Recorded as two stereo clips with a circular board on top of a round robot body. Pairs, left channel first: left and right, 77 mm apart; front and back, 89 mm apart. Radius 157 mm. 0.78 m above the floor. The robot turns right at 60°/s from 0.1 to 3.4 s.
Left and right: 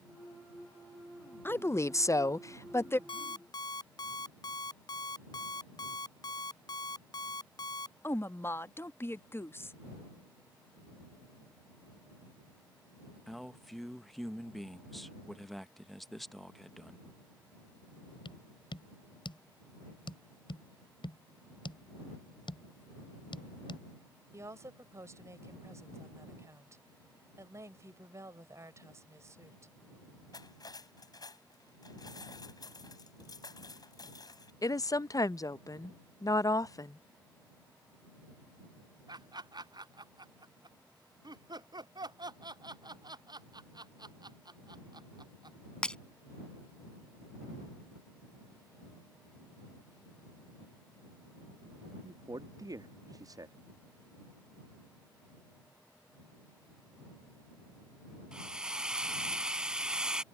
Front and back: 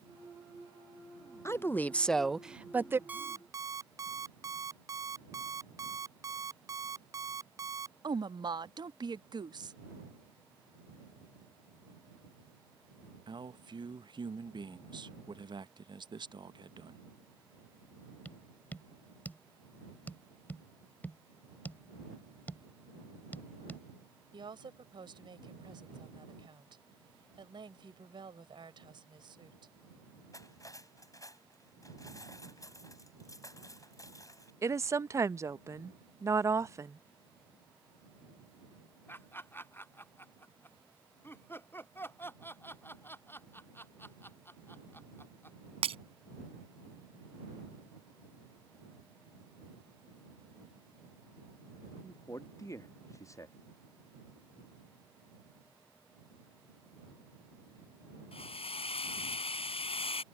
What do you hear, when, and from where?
1.4 s a woman speaking: 40° left; by 3.0 s 135° left
3.1 s an alarm clock: 110° left; by 7.9 s 125° left
8.0 s a woman speaking: 150° left
13.3 s a man speaking: straight behind
18.2 s tapping: 75° left
24.3 s a woman speaking: 145° right
30.3 s cutlery clinking: 55° left
34.6 s a woman speaking: 125° left
39.1 s laughter: 65° right
45.8 s breaking glass: 170° left
52.0 s a man speaking: 55° right
58.3 s a hiss: 10° right